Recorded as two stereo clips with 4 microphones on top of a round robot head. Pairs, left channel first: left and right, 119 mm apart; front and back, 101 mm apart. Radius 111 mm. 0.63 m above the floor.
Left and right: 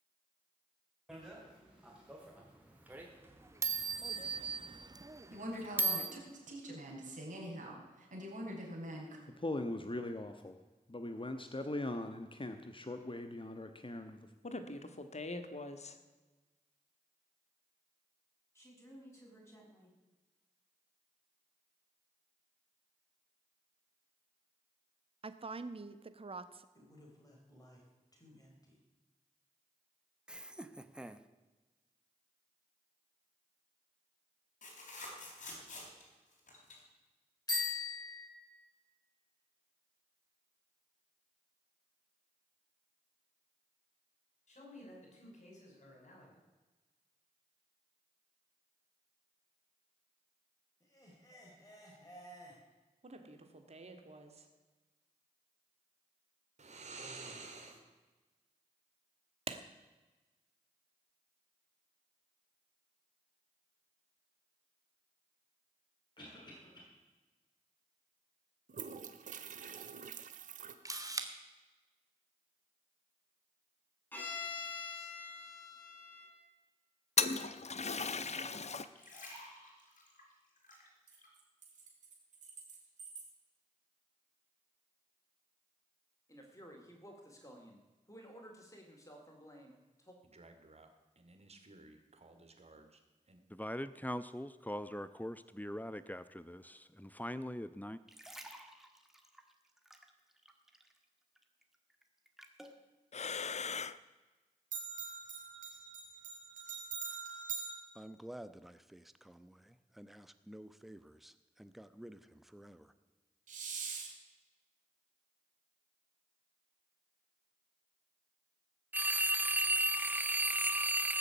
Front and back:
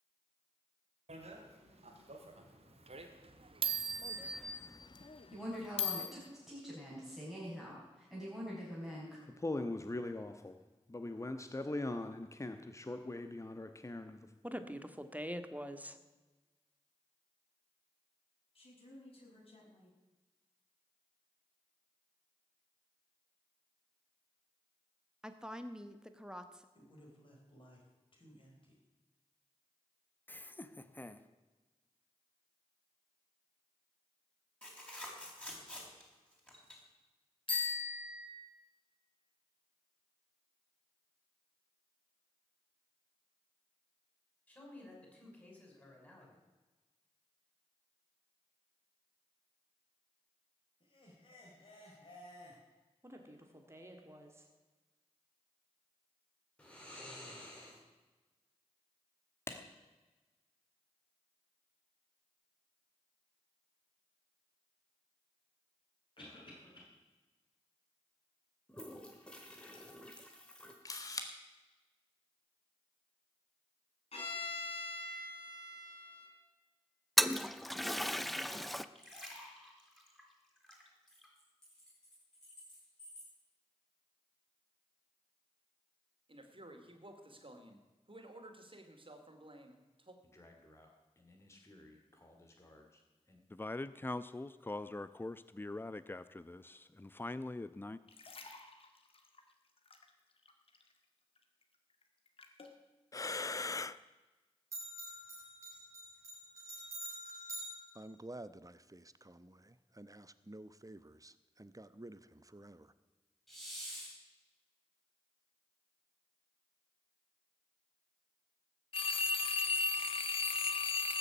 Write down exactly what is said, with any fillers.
Want to do it? I'll go for it. Ready? He wondered how long it took to teach a man to sing anyhow, and he wondered if a man... The pulling was really awful, but we went steadily on and camped a short way beyond our cairn. What a beautiful day it was. She drew me to her gently. I find me the karatza. It would have left life too empty. Show me that the two cases are analogous. What a beautiful day it was. In a fury, he woke the scullion, who, in order to save himself from blame, told... He dragged her out, and in his fury, called his guards, and... Divided counsels caused our course to be erratic after this, and finally, at night... I'm glad that I faced Conway, and asked no favors, and got rid of him forever.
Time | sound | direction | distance
1.1 | a bicycle bell | 175° right | 3.5 m
5.3 | a woman speaking | 90° right | 4.5 m
9.3 | a man speaking | 55° left | 0.9 m
14.4 | a woman speaking | 105° left | 1.4 m
18.6 | a woman speaking | 25° left | 6 m
25.2 | a woman speaking | 100° right | 0.9 m
26.8 | a man speaking | 30° left | 4.5 m
30.3 | laughter | 20° right | 0.9 m
34.6 | tearing paper | 80° left | 4.5 m
37.5 | a bicycle bell | 35° left | 6 m
44.5 | a man speaking | 75° left | 6 m
50.8 | laughter | 30° left | 3.5 m
53.0 | a woman speaking | 115° right | 1.8 m
56.6 | snoring | 80° right | 2.5 m
59.5 | a clap | 65° right | 1.2 m
66.2 | a cough | 40° left | 7 m
68.7 | a toilet flushing | 80° right | 1.0 m
70.8 | a camera shutter | 40° right | 1.7 m
74.1 | a violin | 15° left | 6.5 m
77.2 | a toilet flushing | 90° left | 0.8 m
79.0 | a splash | 85° left | 4 m
81.1 | keys jangling | 85° right | 4 m
86.3 | a man speaking | 155° left | 2.5 m
90.2 | a man speaking | 65° right | 2 m
93.5 | a man speaking | 35° left | 0.5 m
98.1 | a splash | 5° right | 1.7 m
103.1 | breathing | 60° left | 0.5 m
104.7 | a bell | 115° right | 4 m
108.0 | a man speaking | 175° right | 0.7 m
113.5 | a hiss | 90° right | 2.5 m
118.9 | a phone ringing | 15° right | 0.7 m